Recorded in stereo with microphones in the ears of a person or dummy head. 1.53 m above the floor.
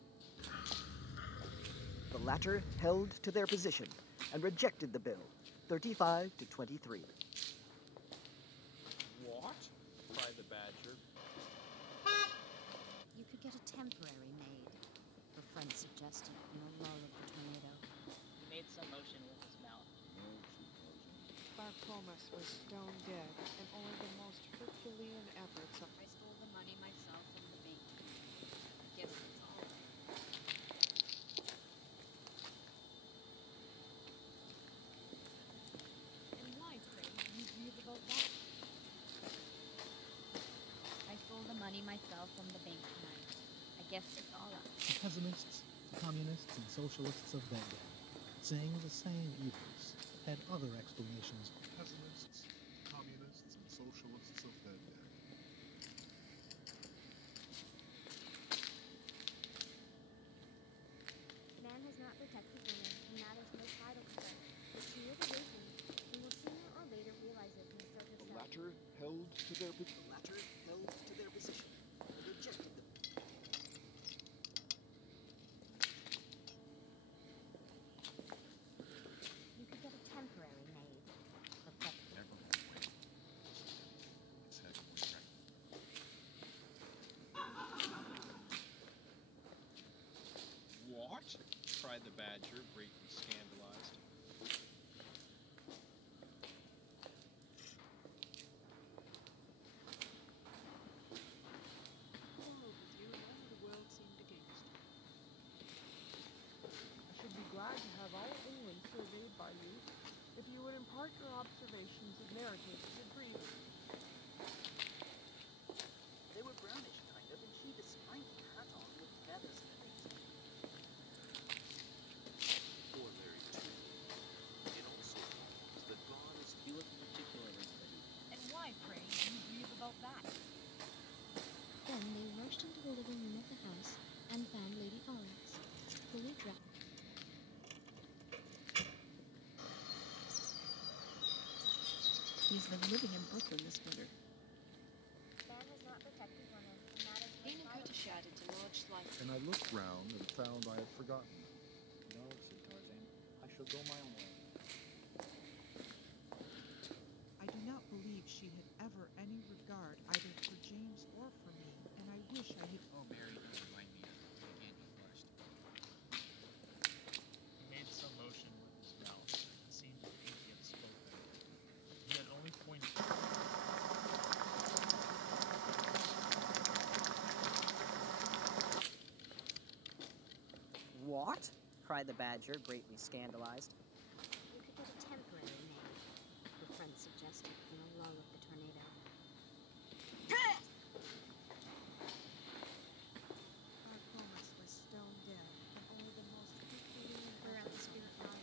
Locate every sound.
0.4 s a dog barking: 60° left (ahead or behind); by 3.1 s 75° left (ahead or behind)
2.1 s a man speaking: 20° left (ahead or behind)
9.1 s a man speaking: 35° left (ahead or behind)
11.2 s a car horn: 40° left (ahead or behind)
13.2 s a woman speaking: 80° right
18.4 s a man speaking: 5° left (ahead or behind)
20.1 s a man speaking: 45° left (ahead or behind)
21.6 s a woman speaking: centre (ahead or behind)
26.0 s a woman speaking: 55° left (ahead or behind)
30.8 s a crack: 35° left (ahead or behind)
36.4 s a woman speaking: 5° left (ahead or behind)
41.1 s a woman speaking: 5° right (ahead or behind)
44.9 s a man speaking: 35° right (ahead or behind)
51.6 s a man speaking: 65° right (ahead or behind)
55.8 s a camera shutter: 80° left
61.6 s a woman speaking: 60° left (ahead or behind)
68.2 s a man speaking: 10° left (ahead or behind)
70.0 s a man speaking: 90° left
73.0 s crushing: 50° left (ahead or behind)
79.6 s a woman speaking: 15° left (ahead or behind)
82.0 s a man speaking: 55° left (ahead or behind)
87.3 s laughter: 10° left (ahead or behind)
90.7 s a man speaking: centre (ahead or behind)
97.5 s tearing paper: 45° left (ahead or behind)
102.2 s a woman speaking: 70° left (ahead or behind)
107.1 s a woman speaking: 25° left (ahead or behind)
116.3 s a man speaking: 20° left (ahead or behind)
122.9 s a man speaking: 60° right (ahead or behind)
126.7 s a man speaking: 30° left (ahead or behind)
128.3 s a woman speaking: 5° left (ahead or behind)
131.9 s a woman speaking: 35° left (ahead or behind)
135.5 s keys jangling: 30° right (ahead or behind)
139.6 s a bird: 80° left
142.5 s a woman speaking: 70° left (ahead or behind)
145.4 s a woman speaking: 25° left (ahead or behind)
147.4 s a woman speaking: 50° right (ahead or behind)
149.2 s a man speaking: 55° right (ahead or behind)
152.1 s a man speaking: 15° right (ahead or behind)
157.4 s a woman speaking: 70° left (ahead or behind)
162.9 s a man speaking: 70° left (ahead or behind)
167.6 s a man speaking: 60° left (ahead or behind)
173.0 s boiling: 70° right (ahead or behind)
178.9 s typing on a keyboard: 55° left (ahead or behind)
180.9 s a man speaking: 10° right (ahead or behind)
184.5 s a woman speaking: 60° left (ahead or behind)
190.1 s a shout: 65° left (ahead or behind)
193.8 s a woman speaking: 60° left (ahead or behind)
197.4 s a woman speaking: 75° right (ahead or behind)